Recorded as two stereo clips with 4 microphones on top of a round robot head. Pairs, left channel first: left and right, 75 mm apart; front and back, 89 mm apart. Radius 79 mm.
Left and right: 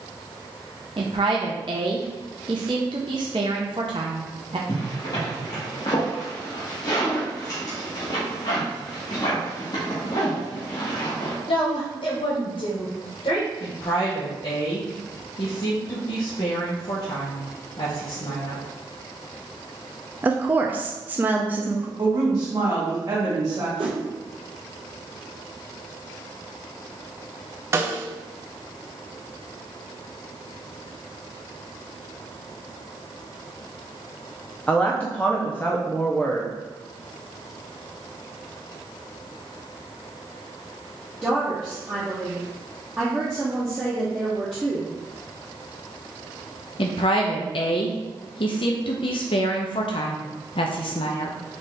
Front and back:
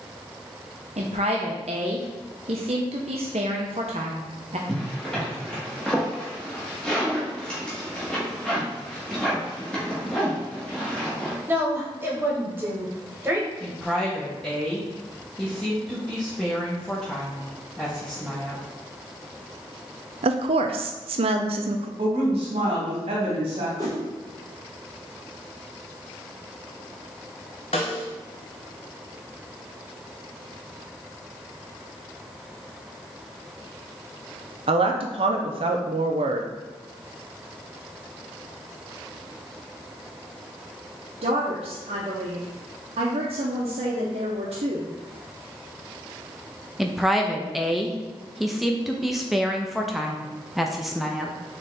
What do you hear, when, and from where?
1.0 s a woman speaking: 140° right, 0.6 m
4.7 s a zipper: 80° left, 1.1 m
11.5 s a woman speaking: 115° left, 1.3 m
13.6 s a woman speaking: 90° left, 0.9 m
20.2 s a woman speaking: 160° right, 0.5 m
22.0 s a woman speaking: 145° right, 1.4 m
23.8 s a whoosh: 120° right, 0.7 m
27.7 s a snare drum: 40° right, 0.5 m
34.7 s a woman speaking: 170° left, 0.6 m
41.2 s a woman speaking: 170° right, 0.7 m
46.8 s a woman speaking: 95° left, 0.5 m